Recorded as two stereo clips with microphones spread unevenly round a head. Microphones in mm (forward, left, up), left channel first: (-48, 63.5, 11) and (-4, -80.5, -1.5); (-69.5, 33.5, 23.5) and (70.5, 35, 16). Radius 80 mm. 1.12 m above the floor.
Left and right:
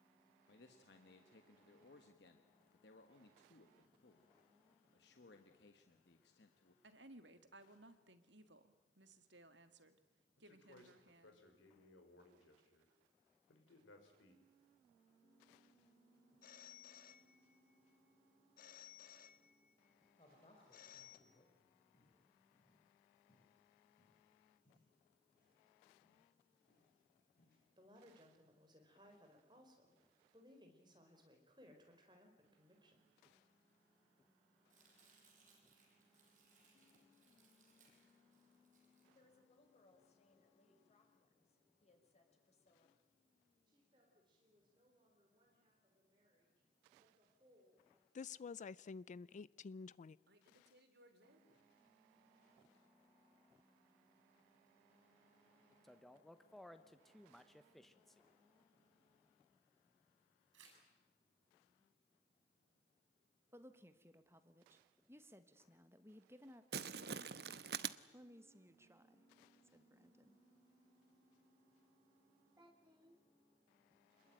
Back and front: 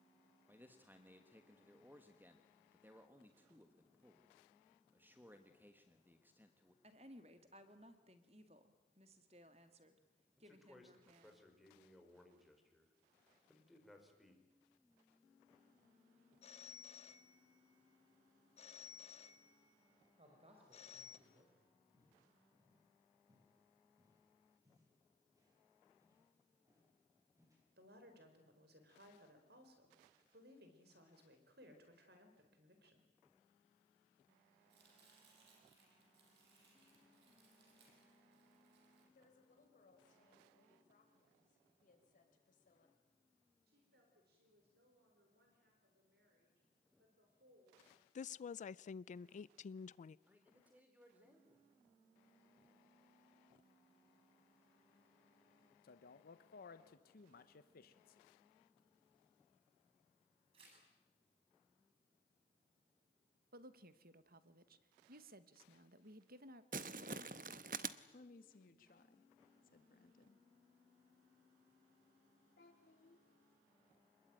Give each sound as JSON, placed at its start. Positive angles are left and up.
{"t": 0.5, "sound": "a man speaking", "azimuth_deg": 75, "distance_m": 1.4}
{"t": 6.8, "sound": "a woman speaking", "azimuth_deg": -55, "distance_m": 2.0}
{"t": 10.4, "sound": "a man speaking", "azimuth_deg": 90, "distance_m": 5.0}
{"t": 16.4, "sound": "a phone ringing", "azimuth_deg": 135, "distance_m": 1.5}
{"t": 20.2, "sound": "a man speaking", "azimuth_deg": 45, "distance_m": 4.5}
{"t": 21.9, "sound": "footsteps", "azimuth_deg": 65, "distance_m": 9.0}
{"t": 27.8, "sound": "a woman speaking", "azimuth_deg": -5, "distance_m": 4.5}
{"t": 34.7, "sound": "chopping", "azimuth_deg": -25, "distance_m": 6.0}
{"t": 39.1, "sound": "a woman speaking", "azimuth_deg": 155, "distance_m": 5.5}
{"t": 43.7, "sound": "a woman speaking", "azimuth_deg": -10, "distance_m": 4.5}
{"t": 48.1, "sound": "a woman speaking", "azimuth_deg": 150, "distance_m": 0.5}
{"t": 50.3, "sound": "a man speaking", "azimuth_deg": -80, "distance_m": 4.0}
{"t": 55.8, "sound": "a man speaking", "azimuth_deg": -165, "distance_m": 1.1}
{"t": 60.5, "sound": "tearing paper", "azimuth_deg": -55, "distance_m": 9.0}
{"t": 63.5, "sound": "a woman speaking", "azimuth_deg": 0, "distance_m": 1.4}
{"t": 66.7, "sound": "crumpling", "azimuth_deg": -40, "distance_m": 0.8}
{"t": 68.1, "sound": "a woman speaking", "azimuth_deg": -145, "distance_m": 2.0}
{"t": 72.6, "sound": "a child speaking", "azimuth_deg": -145, "distance_m": 2.5}